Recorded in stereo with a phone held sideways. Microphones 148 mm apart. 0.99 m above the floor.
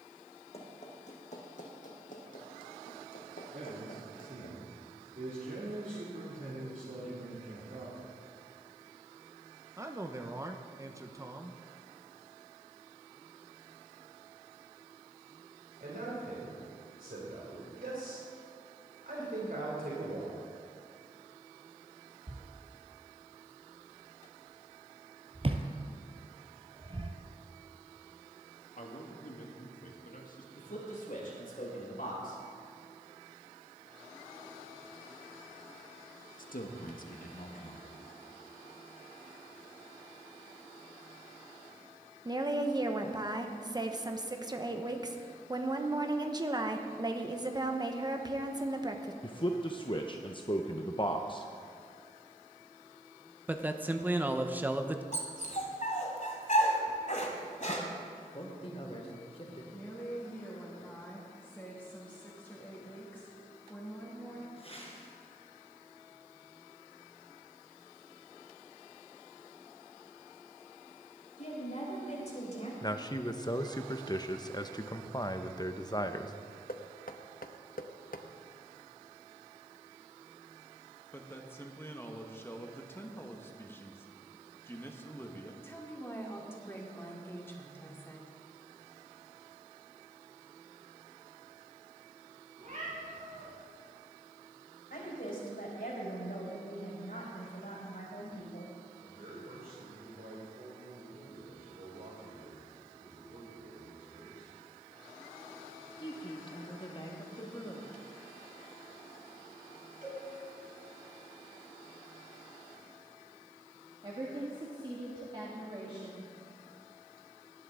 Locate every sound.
0.5 s running footsteps: 45° left (ahead or behind), 3.5 m; by 4.5 s 65° left (ahead or behind), 3.5 m
3.5 s a man speaking: 65° right (ahead or behind), 2.5 m
9.8 s a man speaking: 20° right (ahead or behind), 0.8 m
15.8 s a man speaking: 75° right (ahead or behind), 3 m
22.3 s a thud: 40° right (ahead or behind), 1.2 m
28.8 s a man speaking: 65° left (ahead or behind), 1.7 m
30.6 s a man speaking: 70° left (ahead or behind), 5 m
36.4 s a man speaking: 70° left (ahead or behind), 1.3 m
42.2 s a woman speaking: 25° right (ahead or behind), 0.9 m
49.2 s a man speaking: 35° left (ahead or behind), 0.6 m
53.5 s a man speaking: 10° right (ahead or behind), 0.8 m
55.1 s a dog barking: 55° left (ahead or behind), 2.0 m
58.3 s a man speaking: 40° left (ahead or behind), 2.5 m
59.7 s a woman speaking: 10° left (ahead or behind), 2 m
64.6 s a whoosh: 45° left (ahead or behind), 2.5 m
71.4 s a woman speaking: 50° left (ahead or behind), 4 m
72.8 s a man speaking: 25° left (ahead or behind), 0.7 m
76.7 s knocking: 75° left (ahead or behind), 0.8 m
81.1 s a man speaking: 15° left (ahead or behind), 1.3 m
85.6 s a woman speaking: 15° left (ahead or behind), 2 m
92.6 s a cat meowing: 60° right (ahead or behind), 4.5 m
94.9 s a woman speaking: 75° left (ahead or behind), 5 m
99.0 s a man speaking: 80° right, 5 m
106.0 s a woman speaking: 30° left (ahead or behind), 1.7 m
110.0 s a cowbell: 75° right (ahead or behind), 3 m
114.0 s a woman speaking: 35° right (ahead or behind), 1.6 m